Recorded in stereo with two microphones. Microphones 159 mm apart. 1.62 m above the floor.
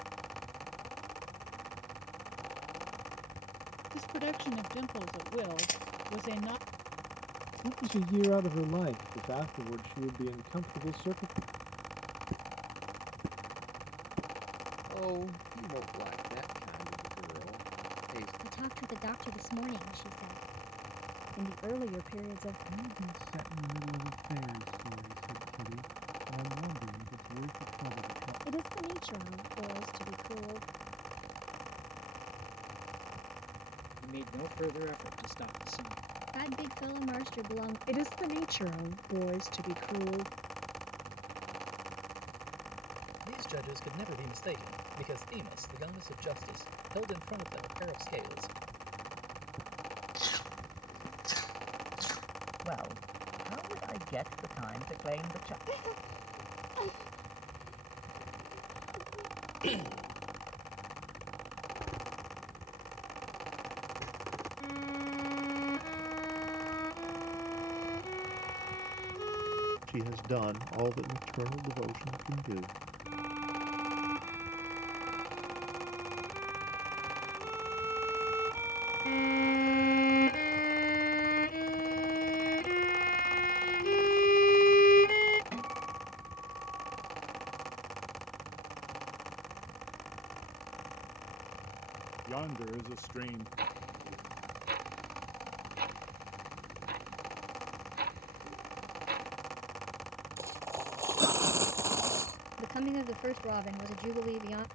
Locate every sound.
3.9 s a woman speaking: 45° left (ahead or behind)
5.6 s a camera shutter: 55° left (ahead or behind)
7.6 s a man speaking: 30° left (ahead or behind)
11.4 s footsteps: 65° right (ahead or behind); by 14.3 s 50° right (ahead or behind)
14.9 s a woman speaking: 75° left (ahead or behind)
18.4 s a woman speaking: 75° left (ahead or behind)
21.4 s a woman speaking: 15° left (ahead or behind)
22.7 s a man speaking: 75° right (ahead or behind)
28.4 s a woman speaking: 25° left (ahead or behind)
34.0 s a man speaking: 75° left (ahead or behind)
36.3 s a woman speaking: 75° left (ahead or behind)
37.9 s a woman speaking: 80° left
43.2 s a man speaking: 70° right (ahead or behind)
48.7 s a whoosh: 5° right (ahead or behind)
50.1 s chewing: 25° left (ahead or behind)
52.6 s a man speaking: 5° left (ahead or behind)
55.7 s a gasp: 45° left (ahead or behind)
59.6 s throat clearing: 50° left (ahead or behind)
61.7 s a door slam: 20° right (ahead or behind)
64.6 s a violin: 20° left (ahead or behind)
69.9 s a man speaking: 55° right (ahead or behind)
73.0 s a violin: 15° right (ahead or behind)
79.0 s a violin: 65° left (ahead or behind)
85.5 s a guitar: 15° right (ahead or behind)
92.3 s a man speaking: 15° left (ahead or behind)
93.6 s ticking: 75° right (ahead or behind)
100.4 s a dropped coin: 15° right (ahead or behind)
102.6 s a woman speaking: 60° right (ahead or behind)